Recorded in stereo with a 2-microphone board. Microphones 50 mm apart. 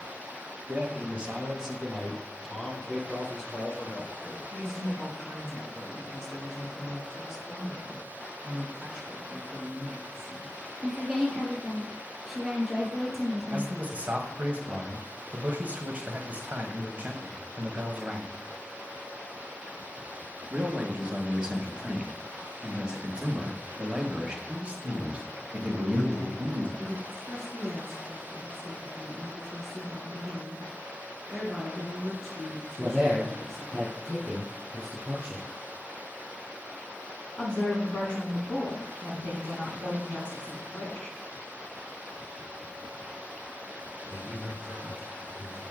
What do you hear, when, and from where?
0.7 s a man speaking: 35° right (ahead or behind), 1.2 m; by 4.4 s 15° left (ahead or behind), 2.5 m
4.5 s a woman speaking: 10° right (ahead or behind), 2.5 m
10.8 s a woman speaking: centre (ahead or behind), 4 m
13.5 s a man speaking: 35° right (ahead or behind), 1.0 m
20.5 s a man speaking: 20° right (ahead or behind), 1.3 m
24.5 s a man speaking: 30° right (ahead or behind), 1.4 m
26.8 s a woman speaking: 10° left (ahead or behind), 3.5 m
32.8 s a man speaking: 30° right (ahead or behind), 3 m
37.4 s a woman speaking: 25° left (ahead or behind), 2.5 m
44.1 s a man speaking: 50° left (ahead or behind), 2 m